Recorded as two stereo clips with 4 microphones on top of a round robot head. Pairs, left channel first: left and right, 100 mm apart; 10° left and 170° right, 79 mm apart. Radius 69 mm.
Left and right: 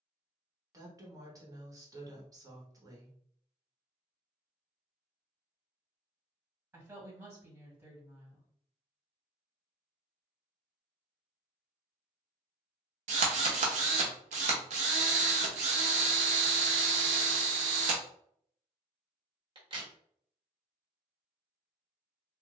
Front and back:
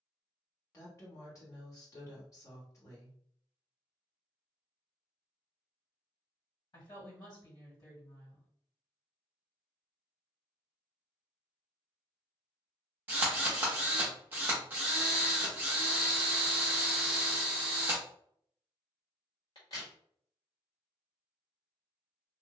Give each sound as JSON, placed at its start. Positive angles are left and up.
{"t": 0.7, "sound": "a woman speaking", "azimuth_deg": -40, "distance_m": 1.3}
{"t": 6.7, "sound": "a woman speaking", "azimuth_deg": -25, "distance_m": 1.9}
{"t": 13.1, "sound": "a drill", "azimuth_deg": -95, "distance_m": 0.7}
{"t": 19.6, "sound": "a crack", "azimuth_deg": -55, "distance_m": 1.3}